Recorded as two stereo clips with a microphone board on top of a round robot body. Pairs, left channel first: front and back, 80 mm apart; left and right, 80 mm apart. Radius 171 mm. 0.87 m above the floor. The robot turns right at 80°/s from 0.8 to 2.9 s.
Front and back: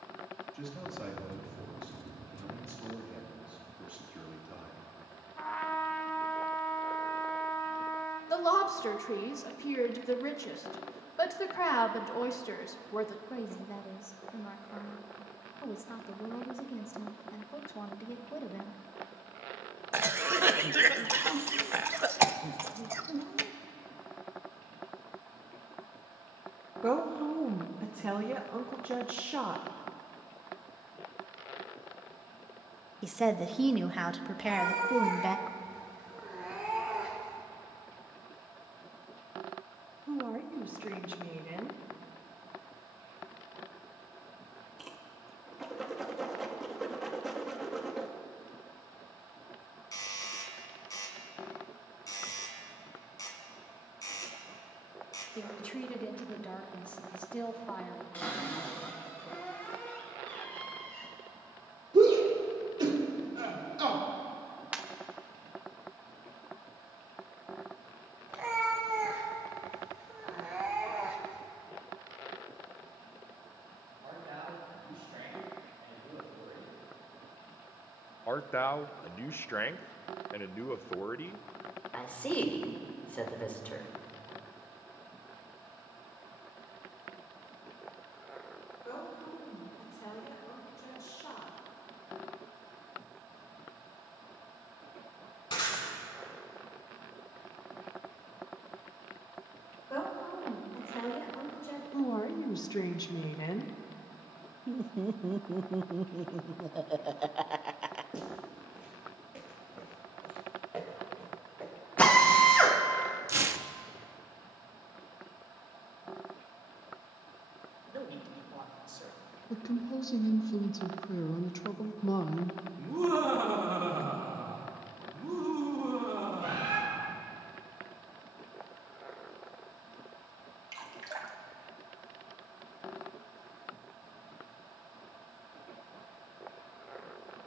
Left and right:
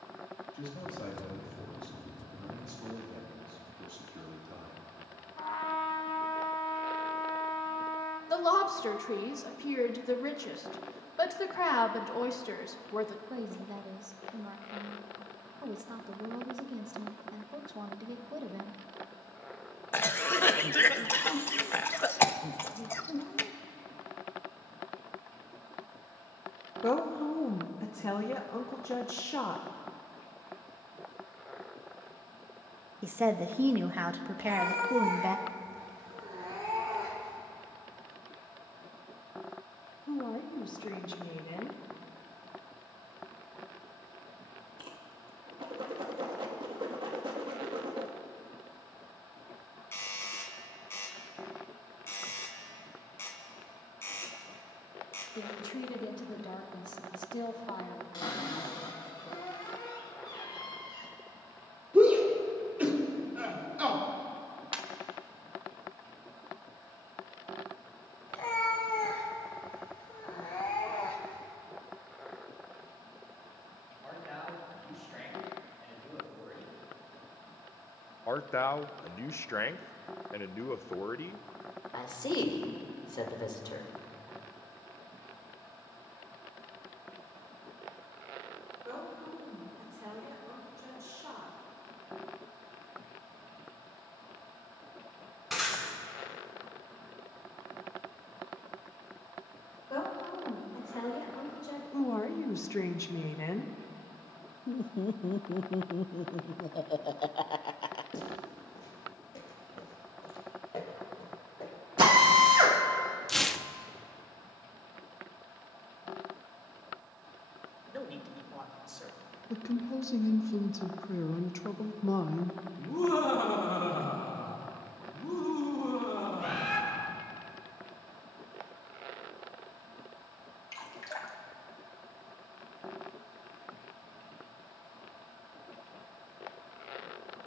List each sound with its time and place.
0.5 s a man speaking: 85° left, 1.9 m; by 4.9 s 110° right, 1.9 m
5.4 s a trumpet: 70° left, 1.1 m
8.3 s a woman speaking: 45° left, 1.2 m
13.3 s a woman speaking: 55° right, 1.0 m
19.9 s a cough: 135° left, 0.9 m
26.8 s a woman speaking: 120° left, 1.0 m
33.0 s a woman speaking: 95° right, 0.9 m
34.4 s a cat meowing: 105° right, 4.5 m
40.1 s a woman speaking: 110° left, 1.5 m
44.8 s a whoosh: 95° right, 1.6 m
49.9 s a doorbell: 35° left, 2.5 m
55.4 s a woman speaking: 70° left, 1.8 m
58.1 s a cupboard door: 70° left, 4 m
61.9 s a shout: 160° right, 3.5 m
64.7 s a ringtone: 105° right, 0.8 m
68.3 s a cat meowing: 115° left, 1.5 m
74.0 s a man speaking: straight behind, 5 m
78.3 s a man speaking: 50° left, 0.6 m
81.9 s a woman speaking: 70° left, 2 m
88.8 s a woman speaking: 45° right, 3.5 m
95.5 s breaking glass: 5° right, 5.5 m
99.9 s a woman speaking: 60° left, 4.5 m
101.9 s a woman speaking: 35° left, 1.0 m
104.7 s laughter: 100° left, 0.5 m
108.1 s footsteps: 105° left, 4 m; by 111.7 s 110° left, 6.5 m
112.0 s a drill: 70° right, 1.8 m
113.3 s tearing paper: 170° left, 1.0 m
117.9 s a man speaking: 175° right, 2 m
119.5 s a woman speaking: 40° left, 0.7 m
122.8 s laughter: 130° left, 2.5 m
126.4 s a bird: 175° left, 4.5 m
130.7 s dripping: 140° left, 0.9 m